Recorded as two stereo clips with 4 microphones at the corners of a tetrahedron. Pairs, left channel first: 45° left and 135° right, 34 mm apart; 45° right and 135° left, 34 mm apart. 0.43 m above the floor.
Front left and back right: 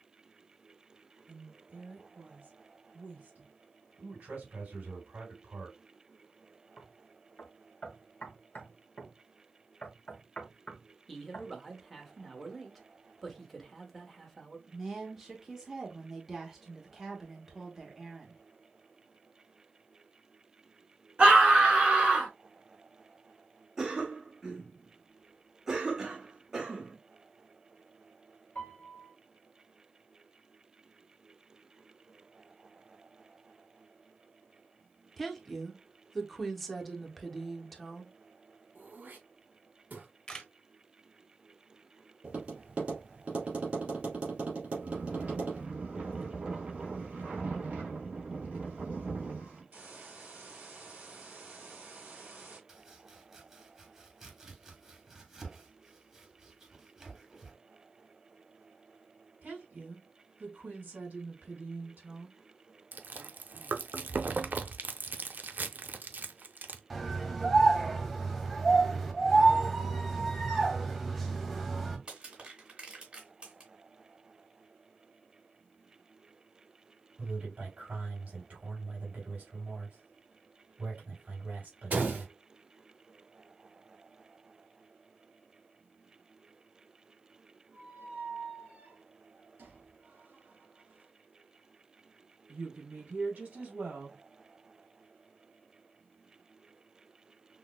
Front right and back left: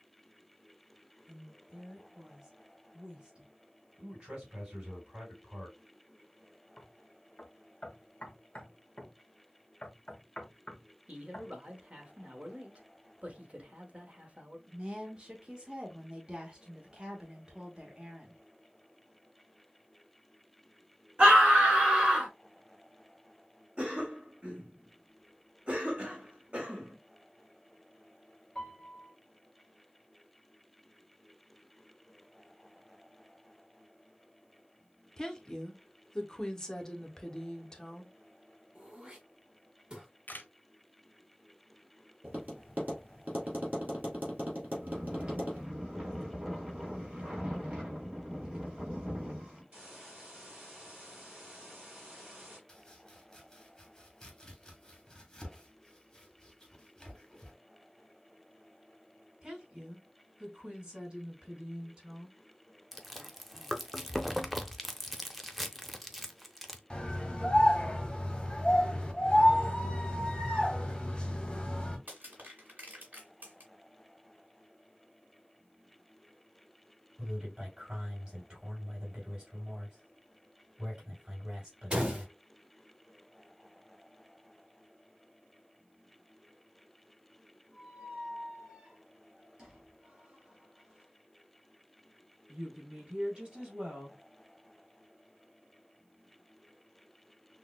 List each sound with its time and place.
1.3 s a woman speaking: 165° right, 1.8 m; by 3.5 s 160° right, 3.5 m
4.0 s a man speaking: 175° right, 4 m
6.8 s knocking: 5° left, 1.3 m
11.1 s a man speaking: 130° left, 1.0 m
14.7 s a woman speaking: 155° left, 0.8 m
21.2 s a scream: 175° left, 2 m
23.8 s a cough: 160° left, 1.1 m
28.6 s a piano: 35° left, 2 m
35.2 s a woman speaking: 35° right, 0.7 m
38.8 s throat clearing: 165° right, 1.2 m
40.3 s a camera shutter: 25° right, 0.8 m
42.2 s tapping: 170° left, 3 m
44.8 s snoring: 170° right, 3.5 m
49.7 s a hiss: straight behind, 3 m
52.7 s chopping: 80° right, 1.3 m
59.4 s a woman speaking: 165° right, 3.5 m
62.9 s chewing: 135° right, 0.6 m
66.9 s a scream: 45° right, 1.2 m
72.1 s crushing: 165° left, 1.7 m
77.2 s a man speaking: 170° right, 3 m
81.9 s a door slam: 170° right, 2.5 m
87.7 s a squeak: 160° right, 2.5 m
92.5 s a woman speaking: 175° right, 3 m